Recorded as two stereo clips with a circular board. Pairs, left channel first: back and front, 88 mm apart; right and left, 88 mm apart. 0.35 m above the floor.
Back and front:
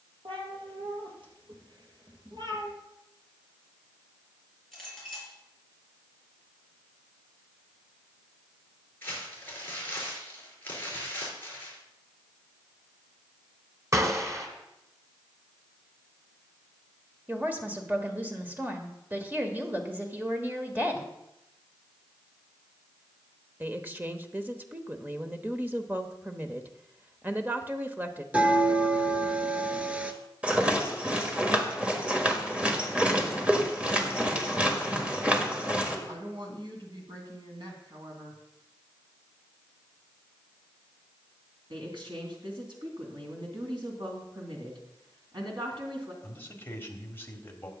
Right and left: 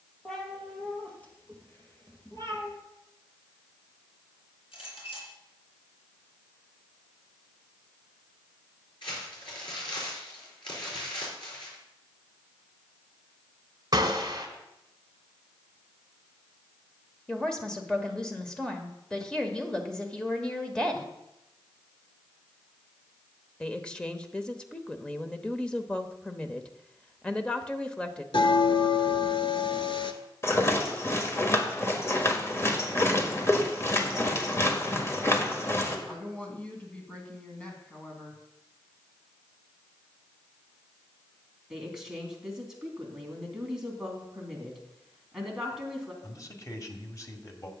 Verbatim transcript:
Your horse must have broken loose in the storm, but here you look as if you were nearly dead. They exchanged visits frequently when the duties of both permitted, and the doctor reflected. I don't want you to be breaking your neck, however. They exchanged visits frequently when the duties of both permitted, and the doctor reflected. On this occasion, he received a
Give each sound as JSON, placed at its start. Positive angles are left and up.
{"t": 0.2, "sound": "a cat meowing", "azimuth_deg": -5, "distance_m": 3.0}
{"t": 4.7, "sound": "a clink", "azimuth_deg": -95, "distance_m": 5.0}
{"t": 9.0, "sound": "crumpling", "azimuth_deg": -115, "distance_m": 4.5}
{"t": 13.9, "sound": "a gunshot", "azimuth_deg": 50, "distance_m": 1.4}
{"t": 17.3, "sound": "a woman speaking", "azimuth_deg": -25, "distance_m": 1.5}
{"t": 23.6, "sound": "a woman speaking", "azimuth_deg": -25, "distance_m": 0.8}
{"t": 28.3, "sound": "a bell", "azimuth_deg": -75, "distance_m": 0.9}
{"t": 30.4, "sound": "a rattle", "azimuth_deg": -65, "distance_m": 1.7}
{"t": 36.1, "sound": "a woman speaking", "azimuth_deg": -15, "distance_m": 3.0}
{"t": 41.7, "sound": "a woman speaking", "azimuth_deg": 5, "distance_m": 3.0}
{"t": 46.2, "sound": "a man speaking", "azimuth_deg": -125, "distance_m": 1.6}